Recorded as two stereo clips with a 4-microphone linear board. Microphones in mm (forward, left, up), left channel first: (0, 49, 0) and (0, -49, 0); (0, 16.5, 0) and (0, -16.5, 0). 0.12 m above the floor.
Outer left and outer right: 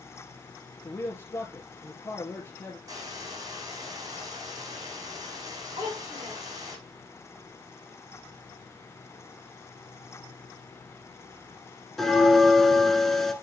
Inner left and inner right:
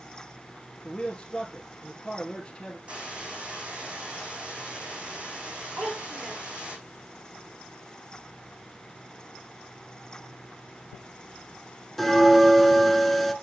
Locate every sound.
0.8 s a man speaking: 25° left (ahead or behind), 2.5 m
2.9 s a hiss: 40° right (ahead or behind), 6 m
5.8 s a child speaking: 60° right (ahead or behind), 4 m
12.0 s a bell: centre (ahead or behind), 0.9 m